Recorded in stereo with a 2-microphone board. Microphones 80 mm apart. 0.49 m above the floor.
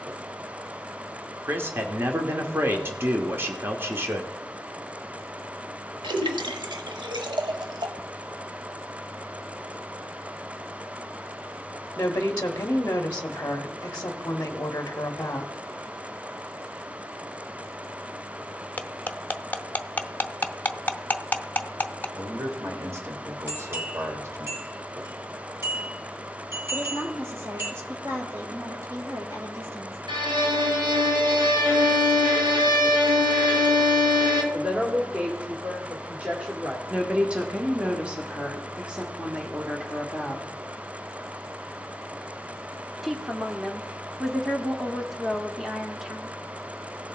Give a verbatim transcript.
Pris had never been afraid to do what she felt she should. Nobody took any notice of her except when they ordered her a bath. I wonder if my instinct will go so far as to... It is not necessary to speak loudly in order to be heard at a distance. The venerable gatekeeper had conjectured right. Nobody took any notice of her except when they ordered her about. Chief among them was the verbal overthrow of the Iron Count.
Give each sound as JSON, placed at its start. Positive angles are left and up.
{"t": 1.4, "sound": "a man speaking", "side_deg": -30, "distance_m": 1.0}
{"t": 6.0, "sound": "a splash", "side_deg": -70, "distance_m": 0.8}
{"t": 12.0, "sound": "a woman speaking", "side_deg": 30, "distance_m": 0.9}
{"t": 18.8, "sound": "cutlery clinking", "side_deg": 20, "distance_m": 0.5}
{"t": 22.2, "sound": "a man speaking", "side_deg": -35, "distance_m": 1.5}
{"t": 23.5, "sound": "a bell", "side_deg": -30, "distance_m": 3.5}
{"t": 26.7, "sound": "a woman speaking", "side_deg": -35, "distance_m": 2.5}
{"t": 30.1, "sound": "a violin", "side_deg": -75, "distance_m": 2.0}
{"t": 34.5, "sound": "a woman speaking", "side_deg": -20, "distance_m": 1.4}
{"t": 36.9, "sound": "a woman speaking", "side_deg": -15, "distance_m": 1.2}
{"t": 43.0, "sound": "a woman speaking", "side_deg": -5, "distance_m": 0.9}